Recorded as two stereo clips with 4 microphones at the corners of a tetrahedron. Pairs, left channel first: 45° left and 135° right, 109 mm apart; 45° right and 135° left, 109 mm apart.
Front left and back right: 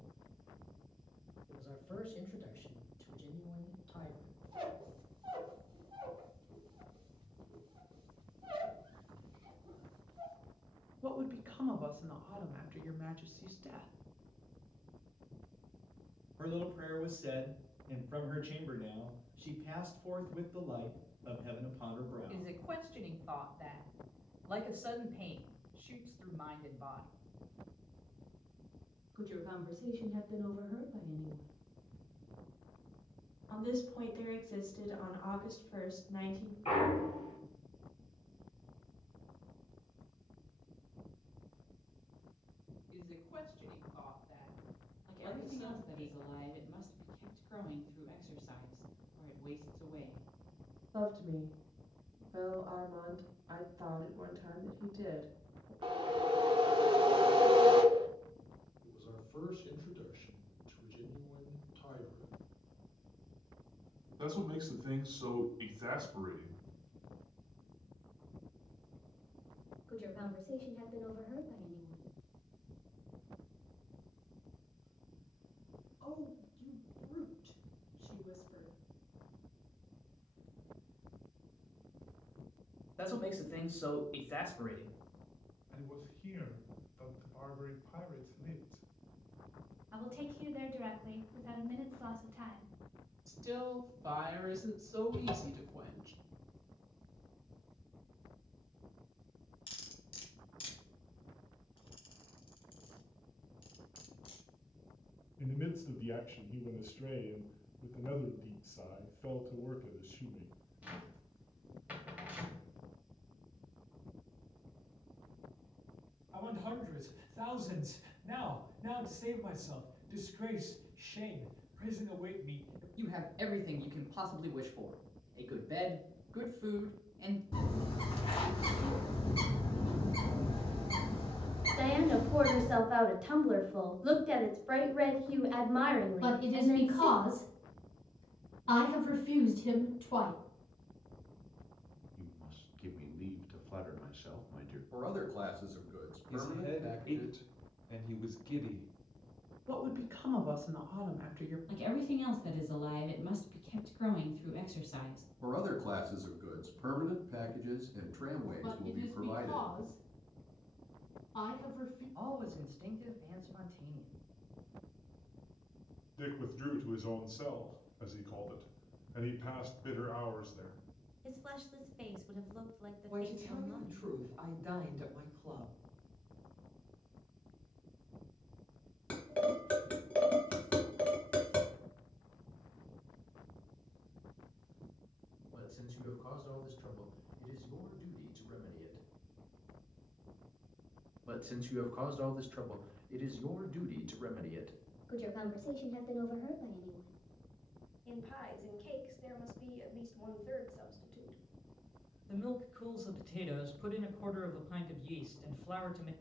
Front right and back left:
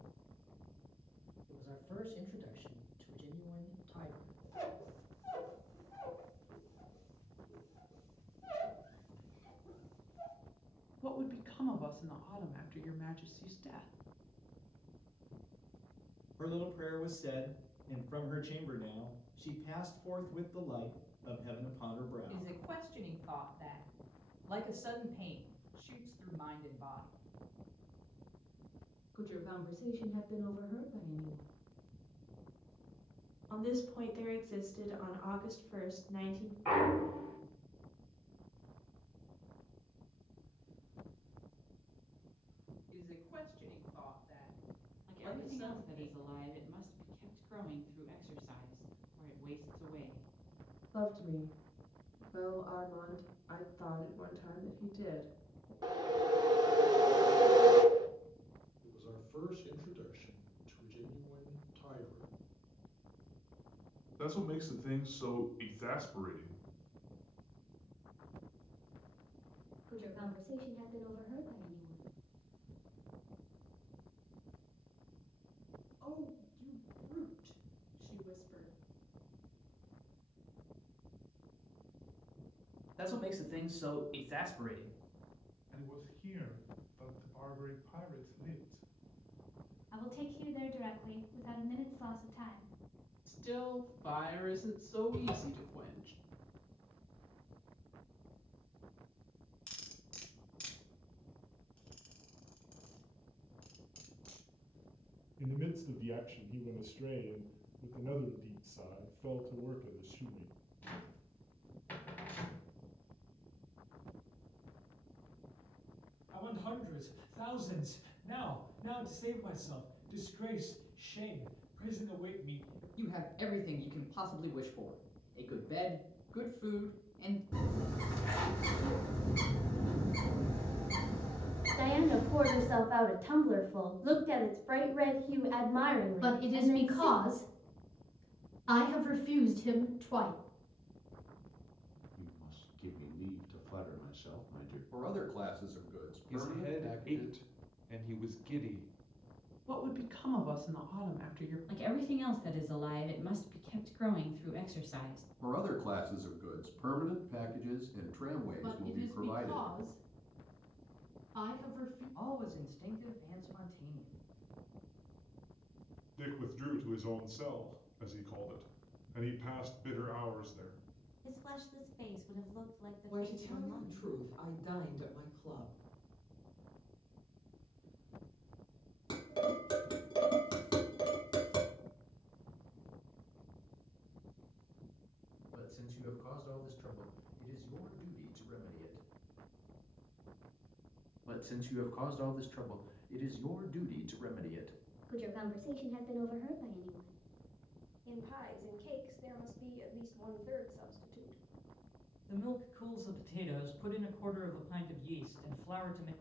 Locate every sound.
1.5 s a man speaking: 50° right, 1.3 m; by 4.3 s 35° left, 1.9 m
4.4 s a squeak: 100° right, 1.6 m
11.0 s a woman speaking: 95° right, 0.9 m
16.4 s a man speaking: 75° right, 1.6 m
22.3 s a woman speaking: 170° left, 1.2 m
29.1 s a woman speaking: 95° right, 1.7 m
33.5 s a woman speaking: 50° left, 2.0 m
36.6 s a clunk: 50° left, 2.0 m
42.9 s a woman speaking: 30° left, 2.5 m
45.1 s a woman speaking: 70° left, 1.2 m
50.9 s a woman speaking: 90° right, 1.6 m
55.8 s a whoosh: 175° right, 0.6 m
58.8 s a man speaking: 45° left, 2 m
64.2 s a man speaking: 120° right, 1.6 m
69.9 s a woman speaking: 90° left, 1.2 m
76.0 s a woman speaking: 30° left, 2.5 m
83.0 s a man speaking: 70° left, 0.9 m
85.7 s a man speaking: 5° left, 1.4 m
89.9 s a woman speaking: 85° right, 1.5 m
93.3 s a woman speaking: 105° right, 1.6 m
95.1 s a cupboard door: 165° right, 0.7 m
99.7 s cutlery clinking: 35° left, 1.1 m
105.4 s a man speaking: 95° left, 1.4 m
110.8 s a cupboard door: 85° right, 1.3 m
116.3 s a man speaking: 85° right, 2.5 m
123.0 s a man speaking: 90° right, 1.5 m
127.5 s a bird: 30° left, 2.5 m
131.8 s a woman speaking: 155° left, 1.4 m
136.2 s a woman speaking: 40° left, 2.5 m
142.2 s a man speaking: 30° right, 1.4 m
144.9 s a man speaking: 155° right, 1.6 m
146.3 s a man speaking: 55° left, 1.1 m
149.7 s a woman speaking: 160° right, 1.1 m
151.7 s a woman speaking: 40° left, 2.5 m
155.4 s a man speaking: 165° right, 1.5 m
158.6 s a woman speaking: 70° left, 2.5 m
162.2 s a man speaking: 85° right, 1.4 m
166.2 s a man speaking: 50° left, 1.1 m
171.2 s a woman speaking: 55° right, 1.1 m
173.1 s a woman speaking: 65° right, 2 m
179.1 s dishes clattering: 30° right, 1.1 m
185.5 s a man speaking: 10° left, 2 m
191.3 s a man speaking: 85° right, 0.9 m
195.1 s a woman speaking: 65° left, 1.2 m
198.1 s a woman speaking: 115° left, 1.5 m
202.3 s a man speaking: 35° right, 1.2 m